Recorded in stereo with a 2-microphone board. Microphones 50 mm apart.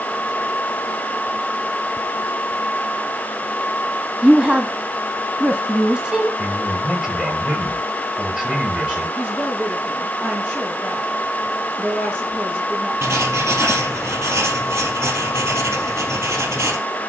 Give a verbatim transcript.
You have refused him? You know as much about him, or training vessel. He's well rid of him, I'm sure of that. Though I suppose it would not...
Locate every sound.
4.2 s a woman speaking: 15° right (ahead or behind), 1.2 m
6.4 s a man speaking: 20° right (ahead or behind), 5 m
9.2 s a woman speaking: 30° right (ahead or behind), 4.5 m
13.0 s writing: 70° right (ahead or behind), 2 m